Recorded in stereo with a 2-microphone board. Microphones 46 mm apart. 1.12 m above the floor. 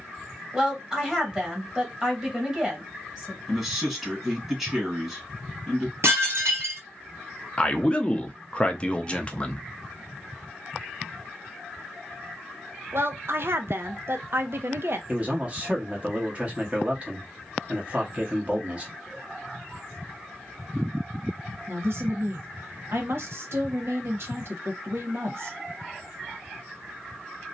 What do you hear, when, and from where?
0.5 s a woman speaking: 15° right (ahead or behind), 1.4 m
3.5 s a man speaking: 10° right (ahead or behind), 1.4 m
6.0 s dishes clattering: 75° right (ahead or behind), 1.3 m
7.6 s a man speaking: 25° left (ahead or behind), 0.5 m
12.9 s a woman speaking: 55° right (ahead or behind), 0.5 m
15.1 s a man speaking: 25° right (ahead or behind), 0.9 m
21.7 s a woman speaking: 60° right (ahead or behind), 0.9 m